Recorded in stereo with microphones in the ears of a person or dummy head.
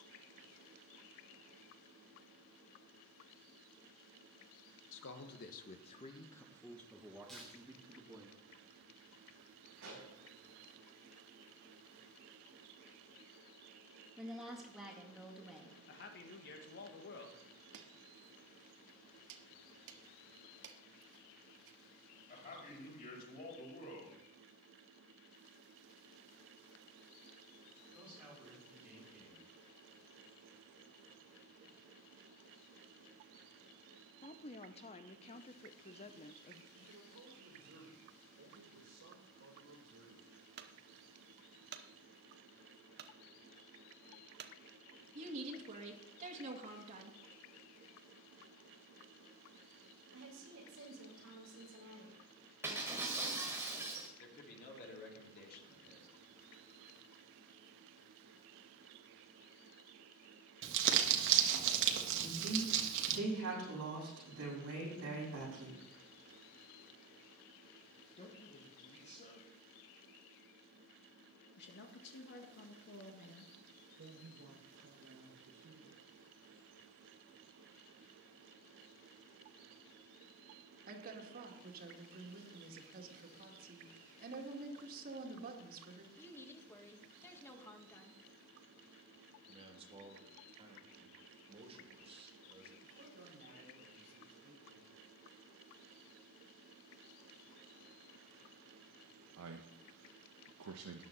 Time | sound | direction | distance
4.9 | a man speaking | 65° left (ahead or behind) | 1.2 m
7.3 | tearing paper | centre (ahead or behind) | 2.5 m
9.8 | a pop | 70° right (ahead or behind) | 6 m
14.2 | a woman speaking | centre (ahead or behind) | 2.0 m
15.9 | a man speaking | 55° left (ahead or behind) | 1.5 m
17.7 | chopping | 70° right (ahead or behind) | 1.3 m
22.3 | a man speaking | 50° left (ahead or behind) | 5.5 m
27.9 | a man speaking | 10° right (ahead or behind) | 7.5 m
34.2 | a woman speaking | 30° left (ahead or behind) | 0.7 m
36.7 | a man speaking | 85° right | 4.5 m
40.6 | a clunk | 50° right (ahead or behind) | 0.8 m
45.1 | a woman speaking | 45° right (ahead or behind) | 1.9 m
50.1 | a woman speaking | 70° right (ahead or behind) | 5 m
52.6 | breaking glass | 15° right (ahead or behind) | 1.7 m
54.2 | a man speaking | 55° left (ahead or behind) | 3 m
60.6 | crumpling | 65° right (ahead or behind) | 1.5 m
62.2 | a man speaking | 75° right (ahead or behind) | 6.5 m
68.2 | a man speaking | 30° left (ahead or behind) | 1.7 m
71.6 | a woman speaking | 60° left (ahead or behind) | 1.6 m
74.0 | a man speaking | 65° right (ahead or behind) | 1.6 m
80.9 | a woman speaking | 50° right (ahead or behind) | 2.5 m
86.2 | a woman speaking | 15° left (ahead or behind) | 1.6 m
89.5 | a man speaking | 30° right (ahead or behind) | 2.5 m
92.8 | a man speaking | 55° right (ahead or behind) | 3.5 m
99.4 | a man speaking | 85° right | 0.9 m